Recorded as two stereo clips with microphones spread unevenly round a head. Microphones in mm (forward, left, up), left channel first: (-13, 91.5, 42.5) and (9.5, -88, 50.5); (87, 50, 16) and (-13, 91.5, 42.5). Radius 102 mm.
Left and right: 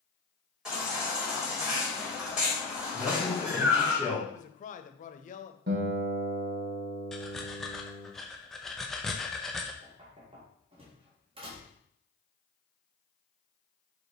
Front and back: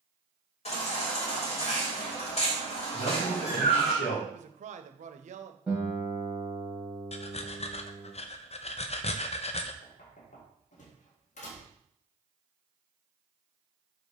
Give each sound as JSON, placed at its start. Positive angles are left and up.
{"t": 0.7, "sound": "a baby crying", "azimuth_deg": 5, "distance_m": 3.5}
{"t": 2.9, "sound": "a man speaking", "azimuth_deg": 0, "distance_m": 2.5}
{"t": 4.3, "sound": "a man speaking", "azimuth_deg": 150, "distance_m": 0.6}
{"t": 5.7, "sound": "a guitar", "azimuth_deg": -120, "distance_m": 1.9}
{"t": 7.1, "sound": "breathing", "azimuth_deg": 10, "distance_m": 0.7}
{"t": 9.8, "sound": "knocking", "azimuth_deg": -25, "distance_m": 1.7}